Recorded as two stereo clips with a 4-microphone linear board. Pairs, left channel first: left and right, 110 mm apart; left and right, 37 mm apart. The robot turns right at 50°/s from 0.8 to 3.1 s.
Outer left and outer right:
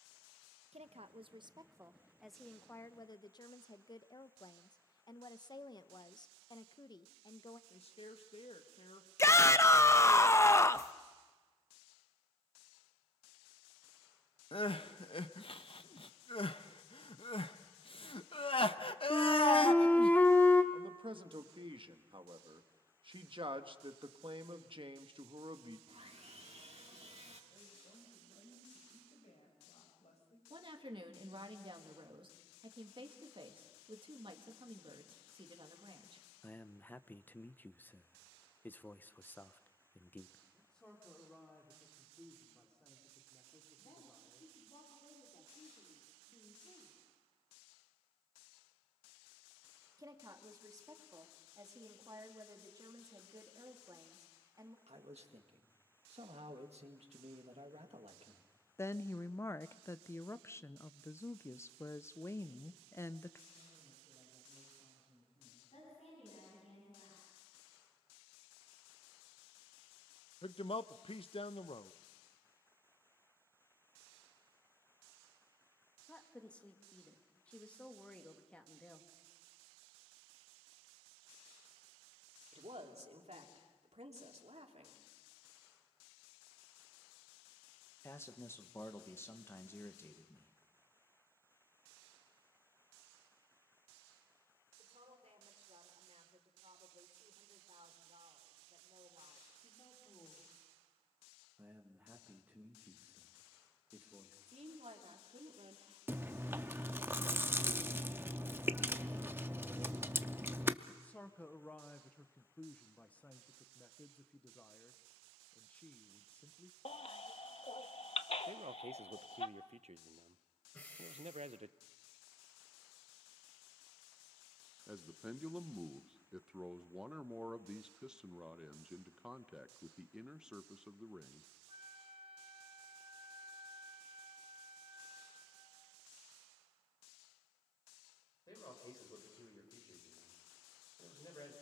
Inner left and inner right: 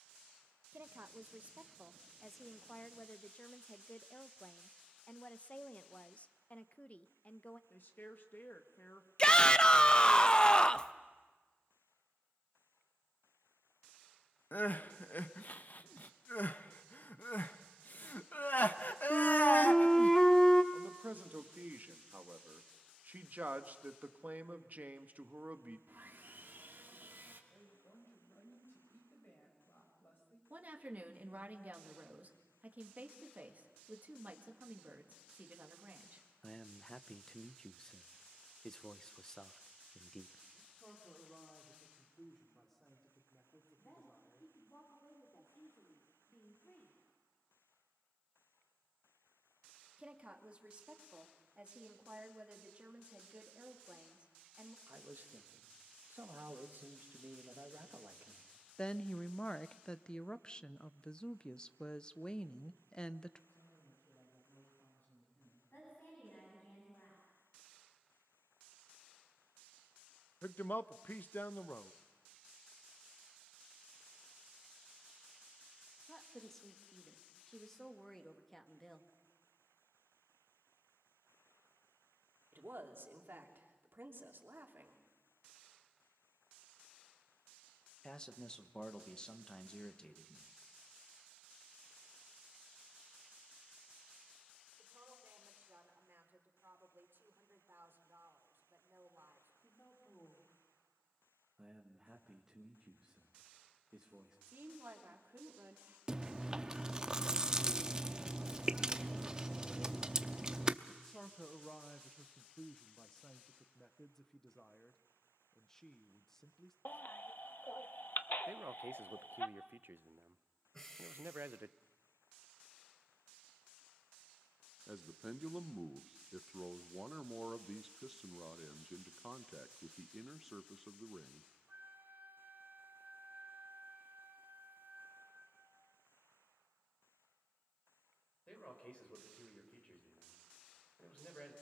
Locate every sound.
0.7 s a woman speaking: 75° right, 0.6 m; by 7.6 s 40° left, 0.6 m
7.7 s a woman speaking: 65° left (ahead or behind), 1.7 m
9.2 s a shout: 25° left (ahead or behind), 0.7 m
14.5 s crying: 55° left (ahead or behind), 0.7 m
19.1 s a flute: 15° left (ahead or behind), 1.1 m
20.7 s a man speaking: 50° right (ahead or behind), 1.2 m
25.9 s sawing: 75° right (ahead or behind), 2 m
27.5 s a woman speaking: 85° left, 5.5 m
30.5 s a woman speaking: 50° right (ahead or behind), 2 m
36.4 s a man speaking: 15° left (ahead or behind), 0.7 m
40.5 s a man speaking: 10° left (ahead or behind), 2.5 m
43.8 s a woman speaking: 50° left (ahead or behind), 3.5 m
50.0 s a woman speaking: 35° right (ahead or behind), 2.5 m
54.9 s a man speaking: 75° right (ahead or behind), 1.8 m
58.8 s a woman speaking: 25° left (ahead or behind), 0.6 m
63.5 s a man speaking: 60° left (ahead or behind), 7 m
65.7 s a woman speaking: 75° left (ahead or behind), 9 m
70.4 s a man speaking: 60° left (ahead or behind), 0.6 m
76.1 s a woman speaking: 10° left (ahead or behind), 1.8 m
82.5 s a woman speaking: 80° right, 3 m
88.0 s a man speaking: 25° left (ahead or behind), 1.3 m
94.8 s a woman speaking: 85° right, 3 m
99.6 s a woman speaking: 40° left (ahead or behind), 3 m
101.6 s a man speaking: 20° right (ahead or behind), 1.8 m
104.5 s a woman speaking: 85° right, 2.5 m
106.1 s chewing: 20° right (ahead or behind), 0.6 m
110.8 s a man speaking: 15° left (ahead or behind), 0.8 m
116.8 s a baby crying: 60° left (ahead or behind), 0.8 m
118.5 s a man speaking: 75° right (ahead or behind), 0.5 m
120.7 s breathing: 15° left (ahead or behind), 2 m
124.9 s a man speaking: 5° right (ahead or behind), 0.6 m
131.7 s a flute: 60° right (ahead or behind), 4 m
138.5 s a man speaking: 35° left (ahead or behind), 4.5 m